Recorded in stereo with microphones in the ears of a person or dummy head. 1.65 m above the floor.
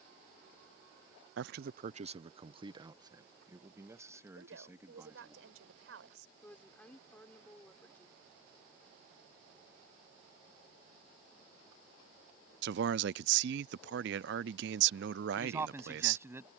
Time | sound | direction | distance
1.4 | a man speaking | 75° right (ahead or behind) | ?
4.3 | a woman speaking | 90° right | ?
6.4 | a woman speaking | 10° left (ahead or behind) | ?
12.6 | a man speaking | 70° right (ahead or behind) | ?
15.4 | a man speaking | 15° right (ahead or behind) | ?